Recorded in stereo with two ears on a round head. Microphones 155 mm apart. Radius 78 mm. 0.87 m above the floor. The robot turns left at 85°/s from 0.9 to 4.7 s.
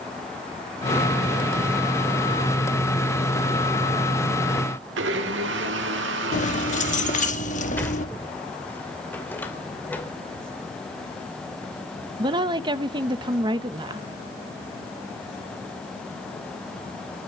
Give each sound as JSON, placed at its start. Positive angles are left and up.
{"t": 5.0, "sound": "a blender", "side_deg": -75, "distance_m": 1.7}
{"t": 6.3, "sound": "keys jangling", "side_deg": 45, "distance_m": 1.3}
{"t": 7.8, "sound": "a sliding door", "side_deg": 10, "distance_m": 2.5}
{"t": 12.2, "sound": "a woman speaking", "side_deg": -25, "distance_m": 0.7}